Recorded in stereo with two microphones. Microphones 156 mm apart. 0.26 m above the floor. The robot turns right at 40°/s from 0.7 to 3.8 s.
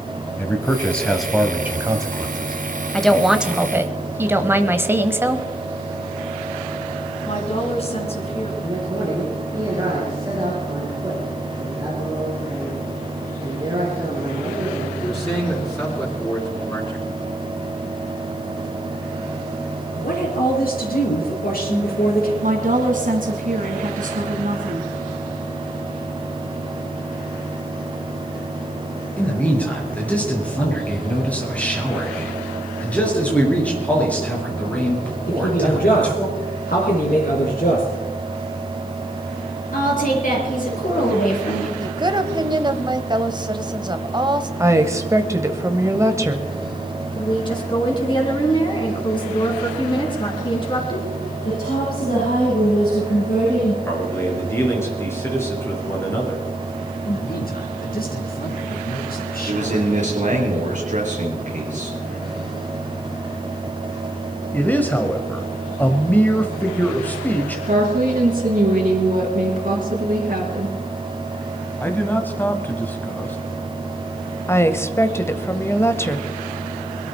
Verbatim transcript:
Every purchase has far-reaching consequences. I don't want to help it. You don't mind my saying so? My dollar sense of humor. This morning, he and I set out on foot to Avalon, and there I found my mother. You're saying that the Southwest wards were marching? What had all this to do with the question before the my dollar sense of hearing had discovered nothing? In the meantime, the distant thunder gave notice of a shower ahead, and just as we reached Polly's tavern, the rain poured down. Unjust. How can you make others just? I'll take that piece of coral away from you. The good opinion of my fellow citizens of all... I expected it from your letter. Can we just go into the other room there and close the door for a few minutes, not be interrupted? The tops of the high windows were converted... Probably in the dealings of these citizens with one another. In the meantime, the distant thunder gave notice of a shower. It was in Miss Langmore's dressing case. It is, however, a mere figure of speech, partly insinuating what may possibly happen. I do not stop to discuss. I expected it from your letter.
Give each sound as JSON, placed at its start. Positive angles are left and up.
{"t": 0.4, "sound": "a man speaking", "azimuth_deg": 160, "distance_m": 1.4}
{"t": 2.9, "sound": "a woman speaking", "azimuth_deg": 170, "distance_m": 1.1}
{"t": 7.2, "sound": "a woman speaking", "side_deg": 40, "distance_m": 3.0}
{"t": 8.6, "sound": "a man speaking", "side_deg": -25, "distance_m": 5.0}
{"t": 15.0, "sound": "a man speaking", "side_deg": 20, "distance_m": 4.0}
{"t": 19.9, "sound": "a woman speaking", "side_deg": 70, "distance_m": 5.0}
{"t": 22.4, "sound": "a woman speaking", "side_deg": -60, "distance_m": 2.0}
{"t": 29.2, "sound": "a man speaking", "side_deg": 10, "distance_m": 5.5}
{"t": 35.3, "sound": "a man speaking", "side_deg": 70, "distance_m": 3.5}
{"t": 39.7, "sound": "a woman speaking", "side_deg": 55, "distance_m": 5.0}
{"t": 41.8, "sound": "a woman speaking", "side_deg": -30, "distance_m": 1.1}
{"t": 44.6, "sound": "a woman speaking", "side_deg": -20, "distance_m": 1.1}
{"t": 47.1, "sound": "a woman speaking", "side_deg": 30, "distance_m": 3.0}
{"t": 51.4, "sound": "a woman speaking", "side_deg": 55, "distance_m": 8.5}
{"t": 53.9, "sound": "a man speaking", "side_deg": 15, "distance_m": 5.5}
{"t": 57.0, "sound": "a man speaking", "side_deg": 70, "distance_m": 4.0}
{"t": 59.5, "sound": "a man speaking", "side_deg": -50, "distance_m": 5.0}
{"t": 64.5, "sound": "a man speaking", "side_deg": 10, "distance_m": 1.2}
{"t": 67.7, "sound": "a woman speaking", "side_deg": -60, "distance_m": 4.5}
{"t": 71.8, "sound": "a man speaking", "side_deg": 10, "distance_m": 1.8}
{"t": 74.5, "sound": "a woman speaking", "side_deg": 15, "distance_m": 0.9}